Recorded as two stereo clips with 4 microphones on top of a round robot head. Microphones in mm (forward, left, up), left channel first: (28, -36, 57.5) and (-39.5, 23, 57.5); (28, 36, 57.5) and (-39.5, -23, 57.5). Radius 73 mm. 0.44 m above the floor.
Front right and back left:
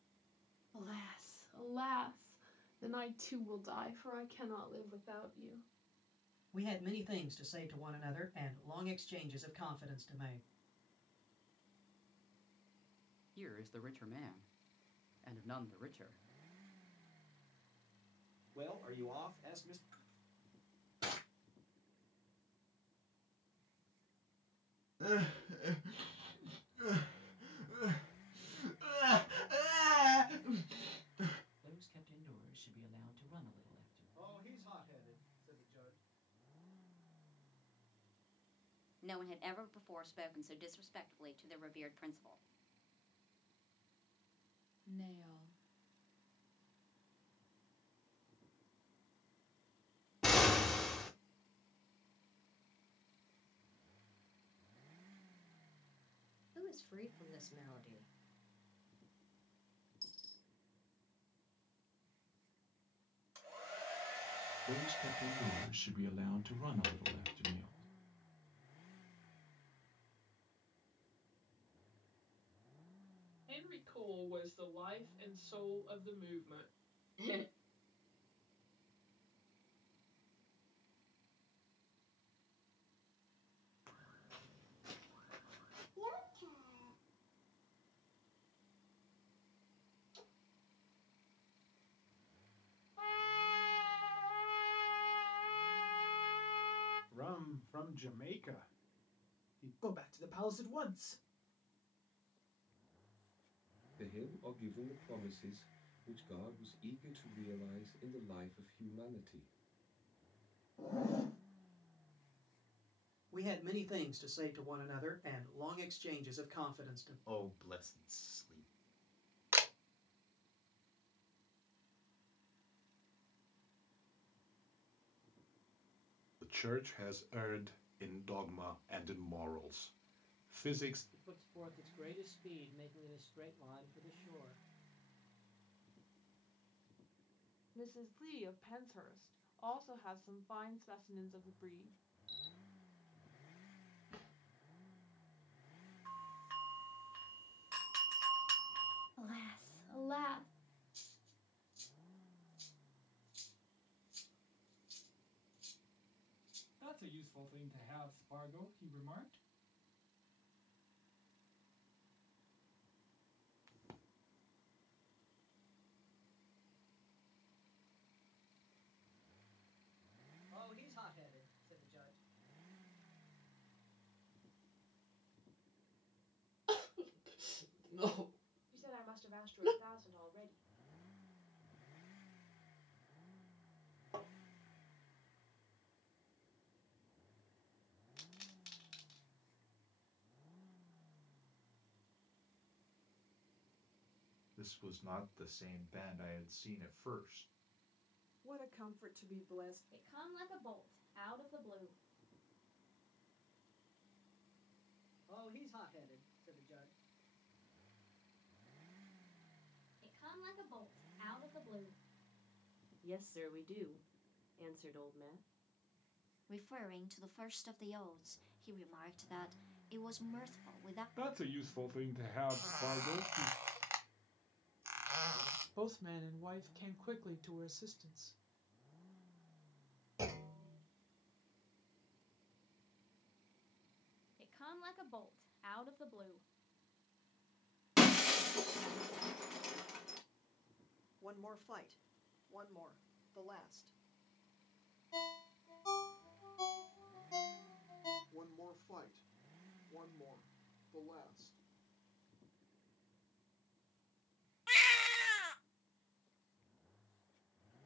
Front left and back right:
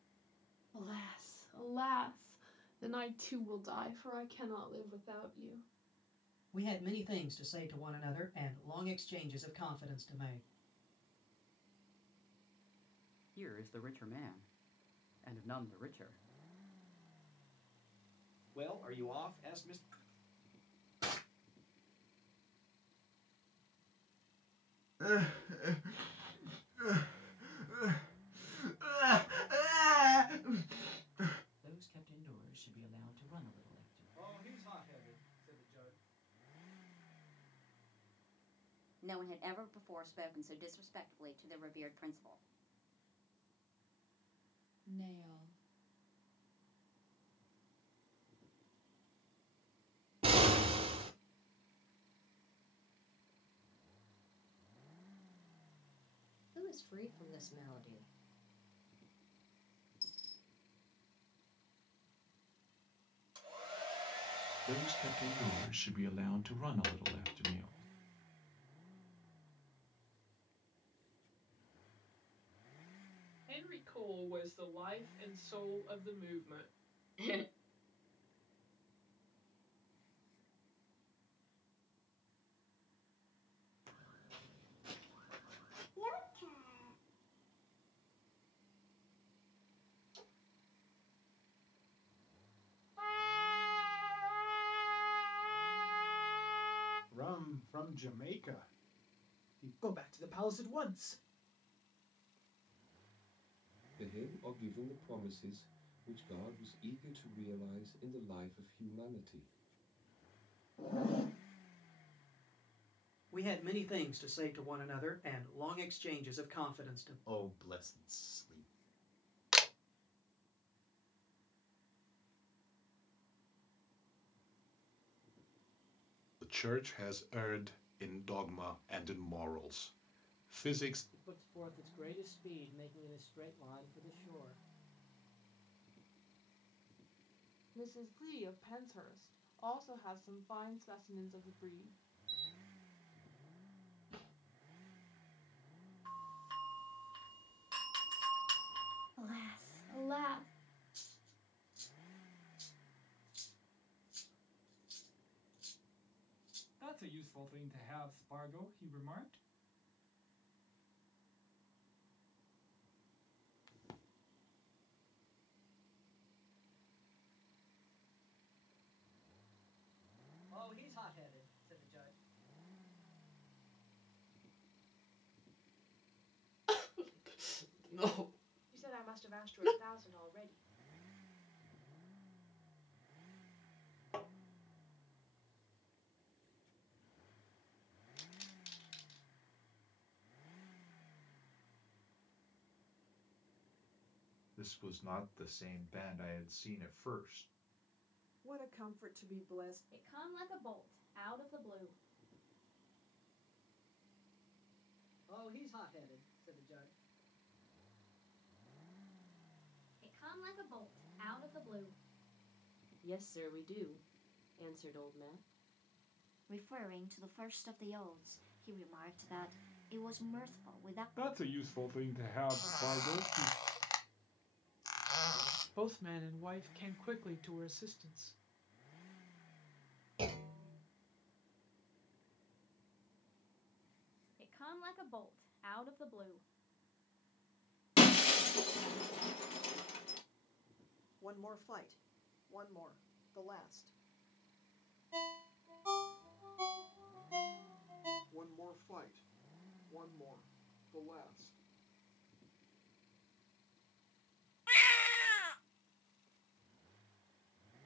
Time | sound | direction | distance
0.7 | a woman speaking | 50° left | 1.4 m
6.5 | a man speaking | 55° left | 2.5 m
13.4 | a man speaking | 50° left | 0.8 m
18.6 | a man speaking | 110° left | 1.7 m
19.9 | crushing | 175° left | 2.5 m
25.0 | crying | 155° left | 0.8 m
31.6 | a man speaking | 170° left | 2.5 m
34.1 | a man speaking | 155° left | 2 m
39.0 | a woman speaking | 135° right | 0.9 m
44.9 | a woman speaking | 150° right | 2.5 m
50.2 | an explosion | 130° right | 0.7 m
56.5 | a woman speaking | 35° left | 1.1 m
60.0 | a dropped coin | 40° left | 1.4 m
63.4 | a hair dryer | 165° right | 2.5 m
64.7 | a man speaking | 140° left | 1.5 m
66.8 | tapping | 10° right | 1.0 m
73.5 | a woman speaking | 160° left | 3 m
77.2 | laughter | 145° left | 1.2 m
83.9 | footsteps | 145° right | 1.7 m
86.0 | a child speaking | 110° left | 1.2 m
90.1 | a splash | 175° left | 2 m
93.0 | a trumpet | 50° right | 0.8 m
97.1 | a man speaking | 15° left | 1.2 m
99.8 | a man speaking | 5° right | 1.5 m
104.0 | a man speaking | 150° right | 2.5 m
110.8 | a zipper | 20° left | 1.2 m
113.3 | a man speaking | 105° left | 1.6 m
117.3 | a man speaking | 35° left | 1.3 m
119.5 | a camera shutter | 145° left | 0.6 m
126.4 | a man speaking | 120° left | 1.0 m
131.1 | a man speaking | 65° left | 0.9 m
137.8 | a woman speaking | 30° left | 1.1 m
142.3 | a camera shutter | 170° left | 2 m
144.1 | a drawer | 150° right | 2 m
146.1 | a doorbell | 165° right | 2 m
149.2 | a woman speaking | 95° right | 1.3 m
150.9 | a dropped coin | 145° left | 2.5 m
156.8 | a man speaking | 150° left | 2.5 m
163.7 | a crack | 85° left | 0.6 m
170.5 | a man speaking | 155° left | 3 m
176.7 | crying | 135° left | 1.1 m
178.7 | a woman speaking | 130° left | 1.8 m
184.1 | tapping | 120° left | 0.6 m
188.2 | a pop | 50° left | 2.0 m
194.6 | a man speaking | 95° left | 1.1 m
198.4 | a woman speaking | 175° right | 0.9 m
199.9 | a woman speaking | 160° left | 2 m
205.3 | a man speaking | 20° left | 1.5 m
210.0 | a woman speaking | 150° left | 3 m
213.0 | a woman speaking | 75° left | 1.3 m
216.5 | a woman speaking | 140° right | 0.8 m
221.2 | a man speaking | 70° left | 0.8 m
222.5 | a squeak | 80° left | 0.5 m
225.8 | a woman speaking | 150° left | 1.0 m
230.2 | a clunk | 165° right | 0.7 m
234.4 | a woman speaking | 25° left | 0.8 m
238.0 | breaking glass | 50° left | 1.2 m
241.2 | a woman speaking | 55° left | 0.8 m
245.1 | a ringtone | 75° right | 0.9 m
248.3 | a woman speaking | 15° right | 1.1 m
254.7 | a baby crying | 50° left | 0.7 m